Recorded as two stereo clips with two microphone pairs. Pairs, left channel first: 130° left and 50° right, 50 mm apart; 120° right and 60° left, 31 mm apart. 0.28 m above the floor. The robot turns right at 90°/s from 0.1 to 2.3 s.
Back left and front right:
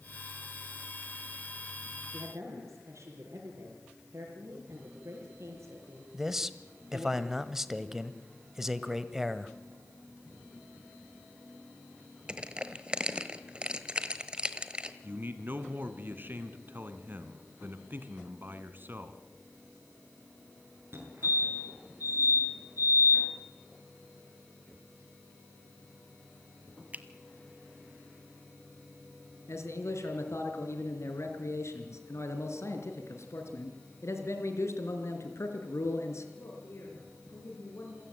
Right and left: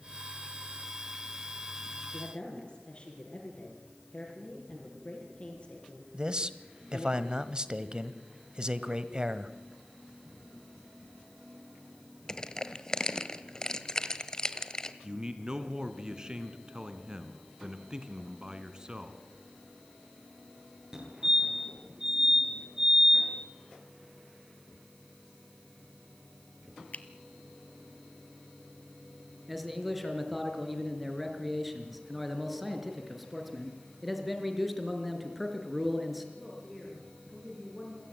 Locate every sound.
2.1 s a woman speaking: 85° right, 6.5 m; by 7.1 s 70° right, 6.5 m
6.1 s a man speaking: 25° left, 1.3 m
12.3 s crushing: 90° right, 1.5 m
15.0 s a man speaking: 5° right, 2.5 m
20.9 s a fire alarm: 10° right, 8.5 m
26.9 s a finger snap: 100° right, 1.4 m
29.5 s a man speaking: 145° left, 4 m
36.4 s a woman speaking: 160° left, 5 m